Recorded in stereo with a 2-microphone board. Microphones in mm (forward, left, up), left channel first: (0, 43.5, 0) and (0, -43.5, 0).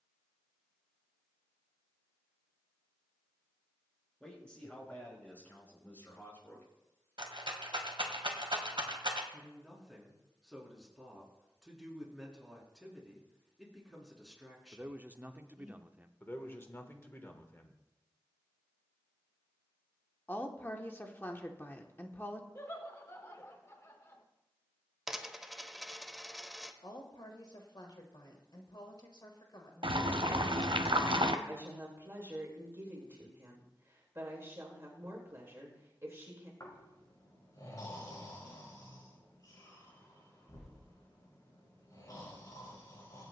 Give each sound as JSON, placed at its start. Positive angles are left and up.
{"t": 4.2, "sound": "a man speaking", "side_deg": 10, "distance_m": 6.0}
{"t": 7.2, "sound": "a rattle", "side_deg": -70, "distance_m": 1.5}
{"t": 9.3, "sound": "a man speaking", "side_deg": 0, "distance_m": 4.5}
{"t": 14.7, "sound": "a man speaking", "side_deg": -20, "distance_m": 0.7}
{"t": 16.2, "sound": "a man speaking", "side_deg": 25, "distance_m": 1.4}
{"t": 20.3, "sound": "a woman speaking", "side_deg": 25, "distance_m": 1.1}
{"t": 22.6, "sound": "laughter", "side_deg": 35, "distance_m": 1.5}
{"t": 25.1, "sound": "a dropped coin", "side_deg": -5, "distance_m": 0.9}
{"t": 26.8, "sound": "a woman speaking", "side_deg": 55, "distance_m": 1.7}
{"t": 29.8, "sound": "boiling", "side_deg": -75, "distance_m": 0.9}
{"t": 31.5, "sound": "a woman speaking", "side_deg": -30, "distance_m": 2.0}
{"t": 36.6, "sound": "snoring", "side_deg": 45, "distance_m": 5.5}